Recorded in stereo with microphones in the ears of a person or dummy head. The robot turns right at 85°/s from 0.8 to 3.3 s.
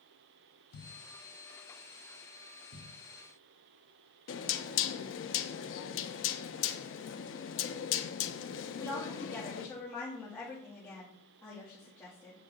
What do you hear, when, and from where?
0.7 s a thud: 50° left (ahead or behind), 1.6 m; by 2.9 s 45° right (ahead or behind), 1.6 m
4.3 s knocking: 55° left (ahead or behind), 0.7 m
8.7 s a woman speaking: 15° left (ahead or behind), 1.8 m